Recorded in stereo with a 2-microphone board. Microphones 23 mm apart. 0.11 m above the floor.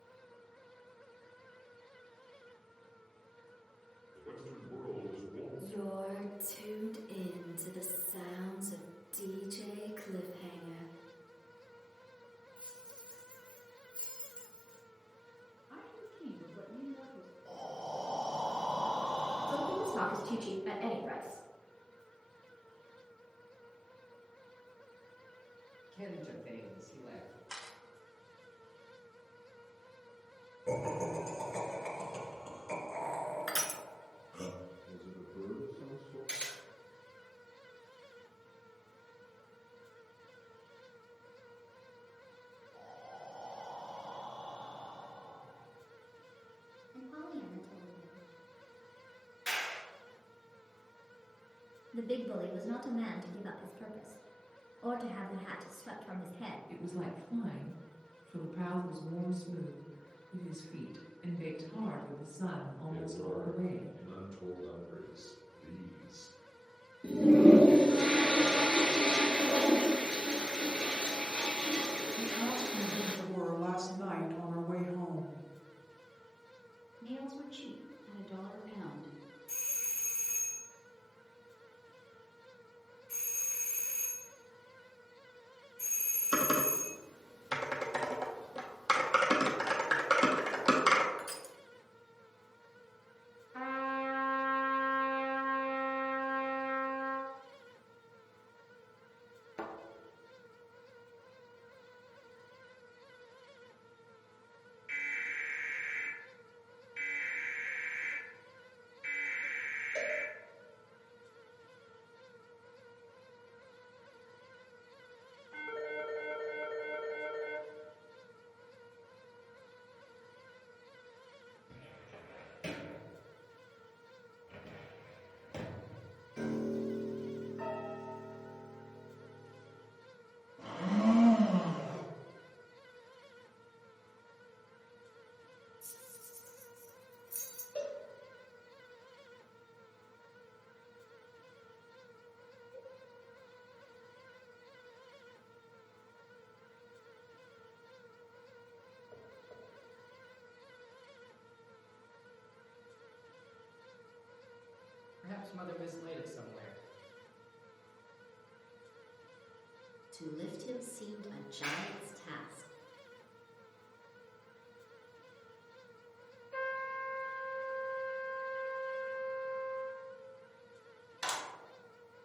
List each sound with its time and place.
4.2 s a man speaking: 20° right (ahead or behind), 1.7 m
5.6 s a woman speaking: 20° right (ahead or behind), 1.0 m
12.6 s keys jangling: 45° left (ahead or behind), 1.6 m
15.7 s a woman speaking: 20° left (ahead or behind), 1.3 m
17.4 s breathing: 40° right (ahead or behind), 1.5 m
19.5 s a woman speaking: 40° right (ahead or behind), 1.5 m
25.9 s a man speaking: 20° left (ahead or behind), 1.9 m
27.5 s a camera shutter: 5° left (ahead or behind), 1.0 m
30.7 s laughter: 10° right (ahead or behind), 1.1 m
33.5 s crushing: centre (ahead or behind), 0.6 m
34.9 s a man speaking: 35° right (ahead or behind), 1.5 m
36.3 s a camera shutter: 50° left (ahead or behind), 1.5 m
42.7 s breathing: 60° left (ahead or behind), 1.6 m
46.9 s a woman speaking: 15° left (ahead or behind), 1.2 m
49.5 s a clap: centre (ahead or behind), 1.6 m
51.9 s a woman speaking: 5° right (ahead or behind), 1.2 m
56.7 s a woman speaking: 25° right (ahead or behind), 1.8 m
62.9 s a man speaking: 30° left (ahead or behind), 1.8 m
67.0 s a toilet flushing: 45° left (ahead or behind), 0.7 m
72.2 s a woman speaking: 20° left (ahead or behind), 1.7 m
77.0 s a woman speaking: 25° left (ahead or behind), 1.2 m
79.5 s a doorbell: centre (ahead or behind), 1.7 m
86.3 s typing on a keyboard: 30° left (ahead or behind), 0.7 m
91.2 s crushing: 10° left (ahead or behind), 0.6 m
93.5 s a trumpet: 30° left (ahead or behind), 1.1 m
99.6 s a thud: 35° left (ahead or behind), 0.8 m
104.9 s an alarm: 30° left (ahead or behind), 1.8 m
110.0 s a cowbell: 50° left (ahead or behind), 1.5 m
115.5 s a phone ringing: 5° right (ahead or behind), 1.8 m
121.7 s a cupboard door: 35° right (ahead or behind), 0.7 m
126.4 s a piano: 35° right (ahead or behind), 1.3 m
130.6 s a blender: 15° left (ahead or behind), 1.7 m
135.8 s keys jangling: 10° right (ahead or behind), 1.6 m
137.8 s a cowbell: 55° left (ahead or behind), 1.5 m
142.7 s a cowbell: 40° right (ahead or behind), 0.9 m
149.1 s tapping: 50° left (ahead or behind), 1.6 m
155.2 s a man speaking: 15° left (ahead or behind), 1.1 m
160.1 s a woman speaking: 5° right (ahead or behind), 1.2 m
161.6 s a clap: 40° right (ahead or behind), 1.7 m
166.5 s a trumpet: 55° left (ahead or behind), 0.6 m
171.2 s a clap: 5° right (ahead or behind), 1.8 m